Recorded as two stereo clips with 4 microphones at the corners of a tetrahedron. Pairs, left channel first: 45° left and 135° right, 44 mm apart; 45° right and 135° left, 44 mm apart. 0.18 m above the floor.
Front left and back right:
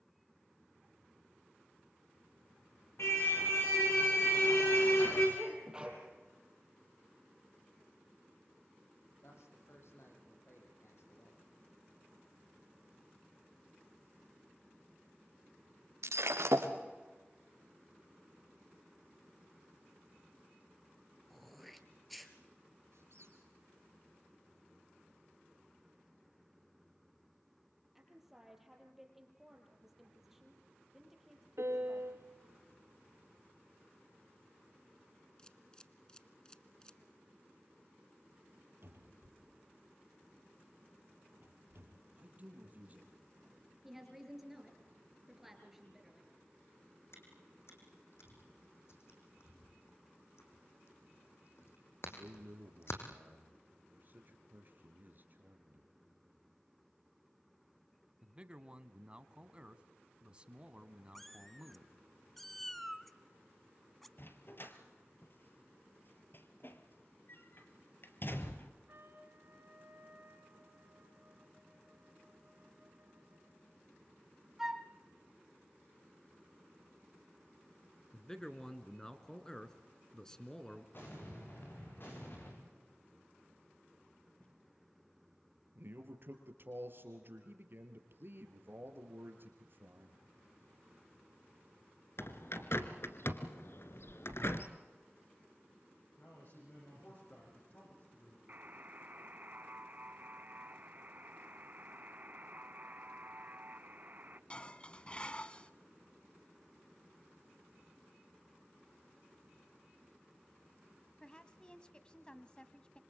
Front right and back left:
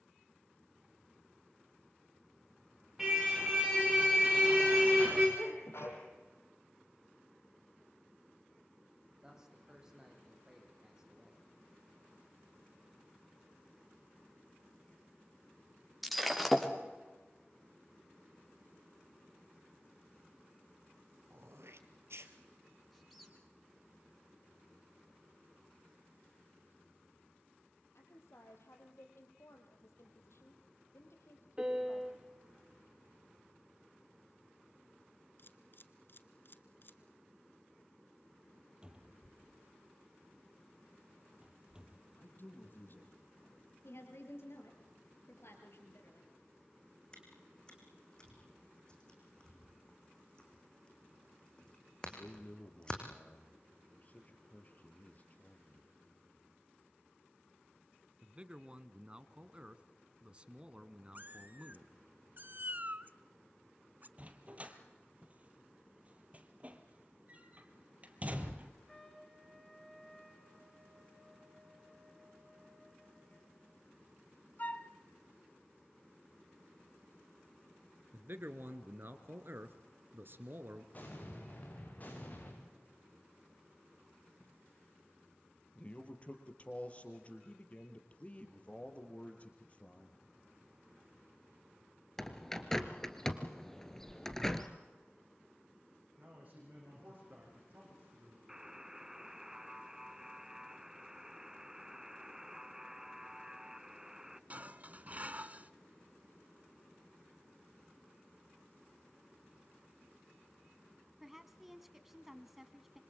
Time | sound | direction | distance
3.0 | a car horn | 55° left | 9 m
5.4 | a sneeze | 60° right | 7.5 m
9.2 | a man speaking | 60° left | 8 m
16.0 | breaking glass | 135° right | 4 m
21.3 | throat clearing | 135° left | 2 m
22.9 | a squeak | 135° right | 4 m
27.9 | a woman speaking | 50° right | 4.5 m
31.6 | a piano | 155° right | 5 m
35.4 | a camera shutter | 25° right | 1.4 m
38.8 | a cupboard door | 155° right | 3 m
42.2 | a man speaking | 80° right | 6.5 m
43.8 | a woman speaking | 50° right | 4 m
47.1 | chewing | 25° left | 4.5 m
52.2 | a man speaking | 95° right | 4 m
58.2 | a man speaking | straight behind | 1.2 m
61.1 | a cat meowing | 130° left | 0.9 m
64.2 | a dog barking | 80° left | 2 m
68.9 | a trumpet | 125° right | 3 m
74.6 | a flute | 65° right | 1.2 m
78.1 | a man speaking | 120° left | 2 m
80.9 | an explosion | 5° left | 9.5 m
84.4 | tape being pulled | 25° right | 5.5 m
85.8 | a man speaking | 100° right | 4 m
92.2 | a bird | 35° left | 1.7 m
96.2 | a man speaking | 80° left | 8.5 m
98.5 | a buzzer | 150° right | 0.7 m
104.5 | dishes clattering | 100° left | 0.9 m
111.2 | a woman speaking | 60° left | 1.1 m